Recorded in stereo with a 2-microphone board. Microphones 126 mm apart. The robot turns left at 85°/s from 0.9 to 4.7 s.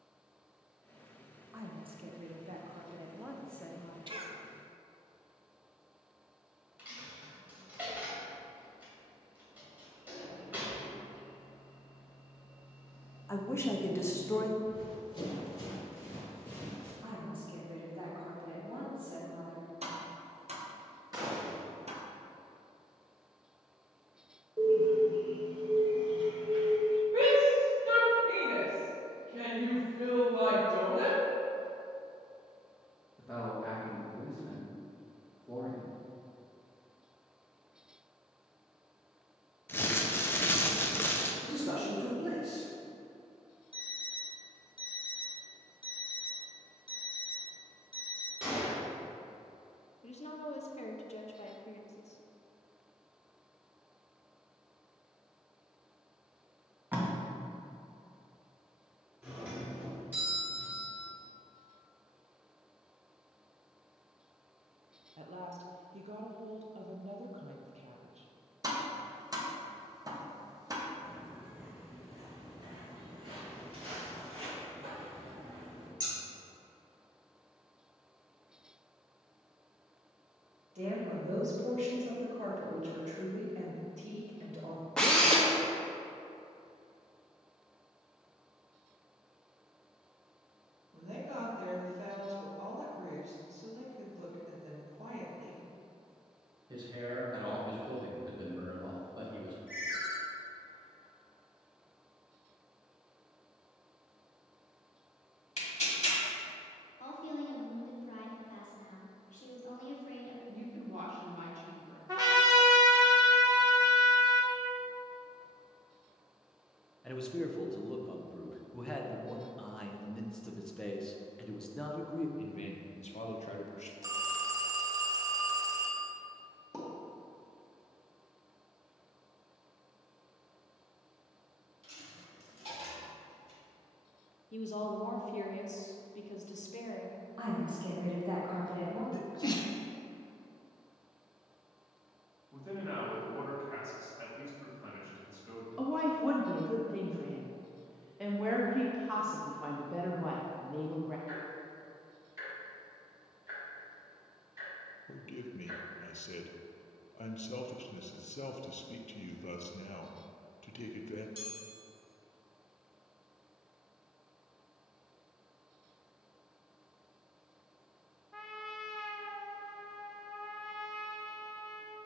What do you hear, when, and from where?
1.5 s a woman speaking: 20° right, 0.7 m; by 4.0 s 135° left, 0.7 m
4.1 s a cough: 40° right (ahead or behind), 0.7 m; by 4.4 s 65° right (ahead or behind), 0.7 m
6.8 s a dropped coin: 15° right (ahead or behind), 1.8 m
13.3 s a woman speaking: 20° left (ahead or behind), 0.6 m
14.6 s running footsteps: 40° left (ahead or behind), 1.8 m; by 16.9 s 10° left (ahead or behind), 2.5 m
17.0 s a woman speaking: 45° right (ahead or behind), 1.8 m
19.8 s tapping: 60° right (ahead or behind), 0.8 m
21.1 s a gunshot: 30° right (ahead or behind), 1.6 m
24.6 s a bird: 40° right (ahead or behind), 1.0 m
27.1 s a shout: 75° right (ahead or behind), 1.9 m
33.2 s a man speaking: centre (ahead or behind), 1.2 m
39.7 s crumpling: 15° left (ahead or behind), 0.5 m
41.4 s a man speaking: 50° right (ahead or behind), 1.7 m
43.7 s an alarm clock: 40° left (ahead or behind), 1.2 m
48.4 s a gunshot: 10° right (ahead or behind), 2 m
50.0 s a woman speaking: 60° left (ahead or behind), 0.6 m
56.9 s tape being pulled: 15° right (ahead or behind), 1.0 m
59.2 s a doorbell: 15° right (ahead or behind), 1.8 m
65.2 s a woman speaking: 60° right (ahead or behind), 0.5 m
68.6 s tapping: 30° right (ahead or behind), 0.7 m
71.0 s footsteps: 5° right (ahead or behind), 2 m; by 75.9 s 50° right (ahead or behind), 3.5 m
76.0 s scissors: 35° right (ahead or behind), 1.5 m
80.8 s a woman speaking: 70° right (ahead or behind), 1.8 m
85.0 s a drill: 5° left (ahead or behind), 1.2 m
90.9 s a woman speaking: 65° right (ahead or behind), 1.9 m
96.7 s a man speaking: 35° right (ahead or behind), 1.4 m
99.7 s a ringtone: 20° right (ahead or behind), 1.8 m
105.6 s tearing paper: 60° left (ahead or behind), 1.7 m
107.0 s a woman speaking: 80° left, 1.3 m
110.5 s a woman speaking: 80° right, 1.5 m
112.1 s a trumpet: 30° right (ahead or behind), 1.1 m
117.0 s a man speaking: 5° left (ahead or behind), 0.7 m
122.4 s a man speaking: 65° left (ahead or behind), 0.7 m
124.0 s a phone ringing: 25° right (ahead or behind), 0.5 m
126.7 s a pop: 25° right (ahead or behind), 1.6 m
131.8 s a dropped coin: 55° right (ahead or behind), 1.7 m
134.5 s a woman speaking: 75° left (ahead or behind), 0.7 m
137.4 s a woman speaking: 40° right (ahead or behind), 1.1 m
139.1 s a sneeze: 35° left (ahead or behind), 0.8 m
142.5 s a man speaking: 20° right (ahead or behind), 1.8 m
145.8 s a woman speaking: 5° right (ahead or behind), 0.6 m
151.3 s ticking: 25° right (ahead or behind), 2.0 m
155.1 s a man speaking: 70° left (ahead or behind), 0.5 m
161.4 s a chime: 45° right (ahead or behind), 1.3 m
168.3 s a trumpet: centre (ahead or behind), 0.5 m